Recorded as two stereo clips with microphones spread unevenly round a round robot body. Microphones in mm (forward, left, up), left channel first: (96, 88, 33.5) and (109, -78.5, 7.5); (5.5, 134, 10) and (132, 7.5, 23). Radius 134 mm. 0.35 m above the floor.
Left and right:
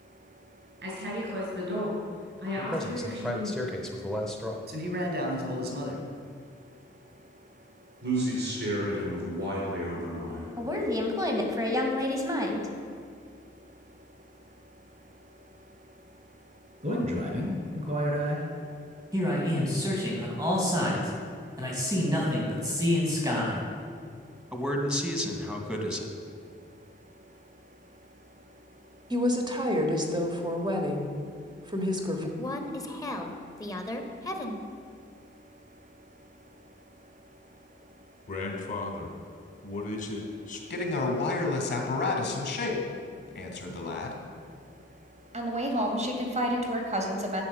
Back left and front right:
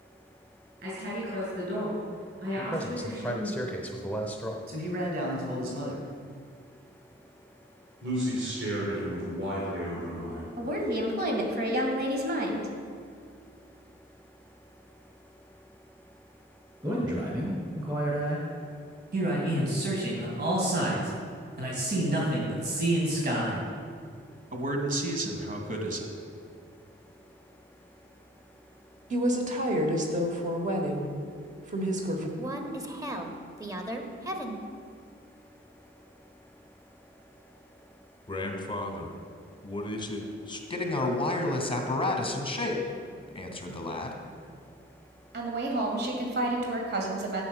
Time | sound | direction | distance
0.8 | a woman speaking | 95° right | 5.5 m
2.6 | a man speaking | 160° right | 1.0 m
4.7 | a man speaking | 95° right | 2.5 m
8.0 | a man speaking | 80° right | 5.5 m
10.6 | a woman speaking | 20° right | 2.5 m
16.8 | a man speaking | 115° right | 2.5 m
19.1 | a man speaking | 20° right | 3 m
24.5 | a man speaking | 5° right | 2 m
29.1 | a woman speaking | 60° right | 1.6 m
32.4 | a woman speaking | 25° left | 1.6 m
38.3 | a man speaking | 95° left | 1.8 m
40.7 | a man speaking | 80° left | 2.5 m
45.3 | a woman speaking | 55° right | 2.5 m